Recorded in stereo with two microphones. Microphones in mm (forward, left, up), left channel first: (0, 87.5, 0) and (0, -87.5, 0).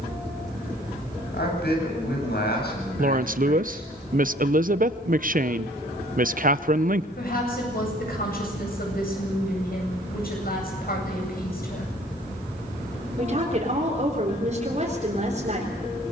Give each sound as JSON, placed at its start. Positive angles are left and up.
{"t": 1.3, "sound": "a man speaking", "side_deg": 70, "distance_m": 8.5}
{"t": 3.0, "sound": "a woman speaking", "side_deg": -55, "distance_m": 0.7}
{"t": 7.2, "sound": "a woman speaking", "side_deg": 60, "distance_m": 8.0}
{"t": 13.2, "sound": "a woman speaking", "side_deg": -45, "distance_m": 3.5}